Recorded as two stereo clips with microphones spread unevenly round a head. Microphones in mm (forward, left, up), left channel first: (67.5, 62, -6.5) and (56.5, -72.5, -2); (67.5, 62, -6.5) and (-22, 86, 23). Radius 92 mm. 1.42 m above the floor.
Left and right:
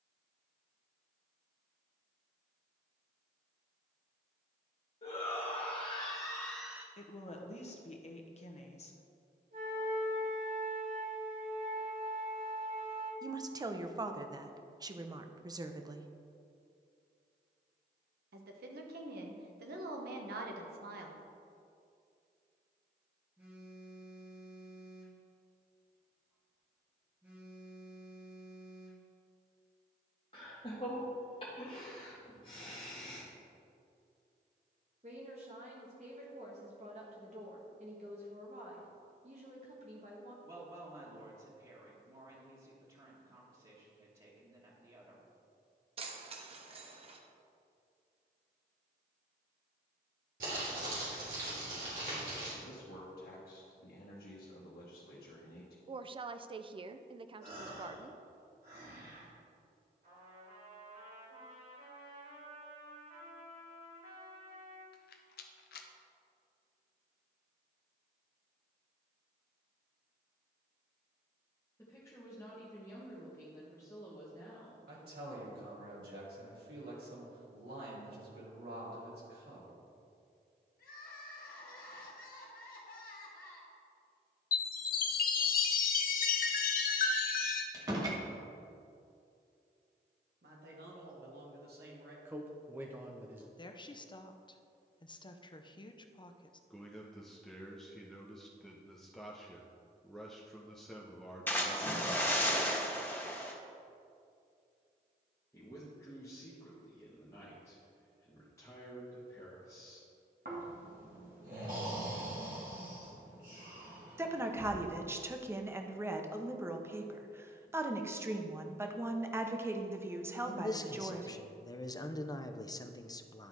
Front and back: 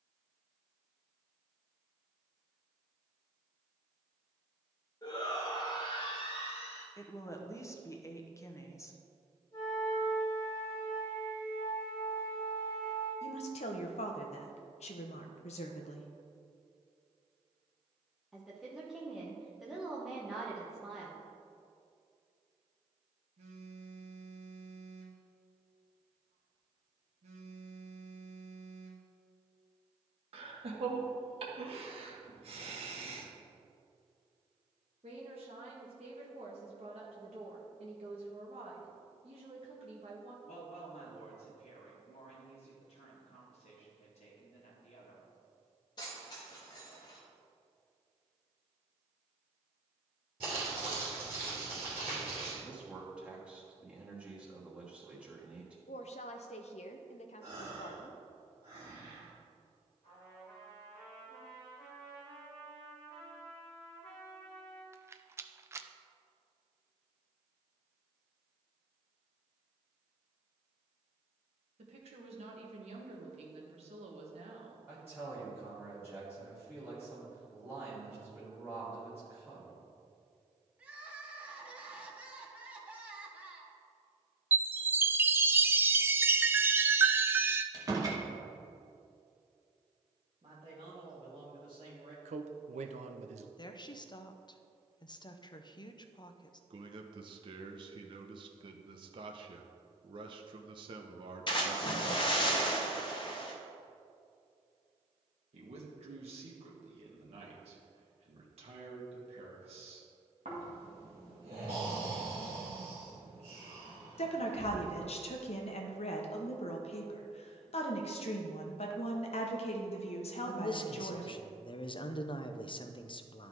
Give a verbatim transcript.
It will at least be eight guineas. You must tell your father that, she remarked reservedly. As the fiddler came in, the little old man nodded and smiled. Rain or shine, his favorite horse is brought up to the door, and he goes for a ride, usually accompanied by one. Well, well, my lord, said Parry, more uneasy at the turn the conversation had taken than at the other. This work taxed the energies of the legislature in eighteen. Or shall I stay here, in the Castelnut garden? The picture was not even younger looking than Priscilla was now. I tell you, Conrad Jackson, I feel like some lion that has been robbed of its cub. My they don't all belong to the same red coat, went on with his. There she stopped and stuffed her huge pockets. Going up the stairs, he noticed that Nastasia rushed from the samovar to walk. He withdrew secretly in the night and retired to Paris. Stepan Arkadyevitch took in and read a liberal paper, not an extreme one, but one advocating the views held by the majority. In this conception there is undeniably something sublime.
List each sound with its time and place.
5.0 s a shout: 40° left, 1.5 m; by 6.9 s 25° right, 0.5 m
7.0 s a woman speaking: 45° left, 0.9 m
9.5 s a flute: 95° right, 2.5 m
13.2 s a woman speaking: 30° right, 0.7 m
18.3 s a woman speaking: 105° right, 1.1 m
23.4 s a phone buzzing: straight behind, 1.0 m
30.3 s laughter: 150° left, 1.7 m
35.0 s a woman speaking: 150° right, 1.3 m
40.4 s a woman speaking: 40° right, 1.4 m
46.0 s keys jangling: 80° right, 0.9 m
50.4 s crumpling: 135° right, 3 m
52.6 s a man speaking: 90° left, 1.3 m
55.9 s a woman speaking: 40° right, 0.5 m
57.4 s a gasp: 140° right, 2.5 m
60.0 s a trumpet: 90° right, 2.5 m
64.9 s a rattle: 95° left, 0.6 m
71.8 s a woman speaking: 160° left, 1.4 m
74.9 s a man speaking: 120° right, 2.5 m
80.8 s crying: 100° left, 1.5 m
84.5 s a chime: 90° left, 0.6 m
87.7 s a door slam: 155° right, 0.8 m
90.4 s a man speaking: 130° right, 1.6 m
92.2 s a man speaking: 175° right, 0.6 m
93.6 s a woman speaking: 30° left, 0.7 m
96.7 s a man speaking: 175° left, 0.7 m
101.5 s a splash: 15° left, 1.3 m
105.5 s a man speaking: 160° left, 1.5 m
110.5 s snoring: 145° right, 1.9 m
114.2 s a woman speaking: 20° right, 0.9 m
120.5 s a man speaking: 20° left, 0.6 m